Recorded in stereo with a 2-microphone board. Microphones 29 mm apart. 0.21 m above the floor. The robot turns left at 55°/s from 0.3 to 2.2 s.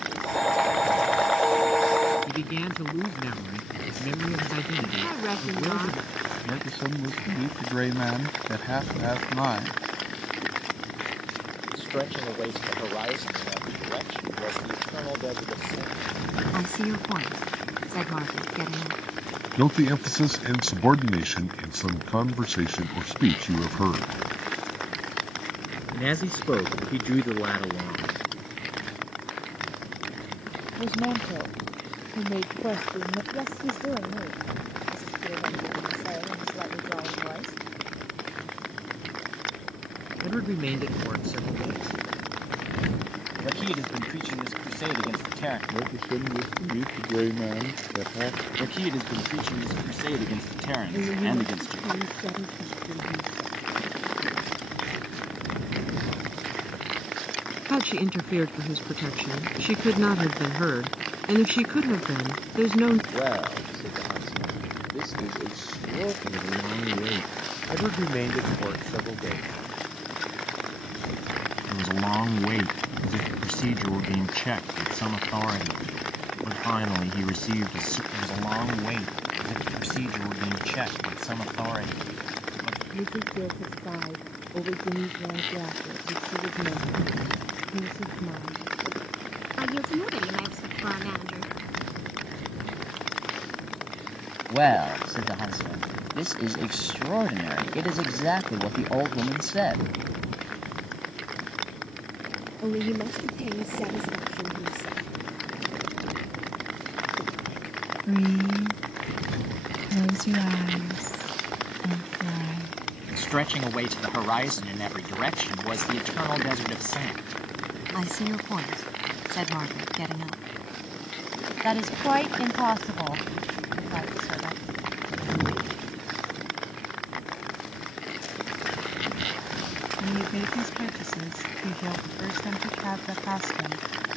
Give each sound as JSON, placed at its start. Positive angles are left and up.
{"t": 2.3, "sound": "a man speaking", "side_deg": 55}
{"t": 5.0, "sound": "a woman speaking", "side_deg": 25}
{"t": 6.5, "sound": "a man speaking", "side_deg": 20}
{"t": 11.8, "sound": "a man speaking", "side_deg": -10}
{"t": 16.5, "sound": "a woman speaking", "side_deg": 45}
{"t": 19.6, "sound": "a man speaking", "side_deg": -20}
{"t": 25.9, "sound": "a man speaking", "side_deg": 60}
{"t": 30.8, "sound": "a woman speaking", "side_deg": 60}
{"t": 33.3, "sound": "a woman speaking", "side_deg": 15}
{"t": 40.2, "sound": "a man speaking", "side_deg": -45}
{"t": 43.4, "sound": "a man speaking", "side_deg": 20}
{"t": 45.7, "sound": "a man speaking", "side_deg": 15}
{"t": 48.6, "sound": "a man speaking", "side_deg": -25}
{"t": 50.9, "sound": "a woman speaking", "side_deg": -60}
{"t": 57.7, "sound": "a woman speaking", "side_deg": -50}
{"t": 63.1, "sound": "a man speaking", "side_deg": -15}
{"t": 66.2, "sound": "a man speaking", "side_deg": 45}
{"t": 67.7, "sound": "a man speaking", "side_deg": 30}
{"t": 71.7, "sound": "a man speaking", "side_deg": 40}
{"t": 78.1, "sound": "a man speaking", "side_deg": -20}
{"t": 82.9, "sound": "a woman speaking", "side_deg": 60}
{"t": 89.6, "sound": "a woman speaking", "side_deg": -25}
{"t": 94.5, "sound": "a man speaking", "side_deg": -30}
{"t": 102.6, "sound": "a woman speaking", "side_deg": -35}
{"t": 108.0, "sound": "a woman speaking", "side_deg": -10}
{"t": 113.2, "sound": "a man speaking", "side_deg": 45}
{"t": 117.9, "sound": "a woman speaking", "side_deg": -15}
{"t": 121.6, "sound": "a woman speaking", "side_deg": 15}
{"t": 125.1, "sound": "a whoosh", "side_deg": 50}
{"t": 130.0, "sound": "a woman speaking", "side_deg": 20}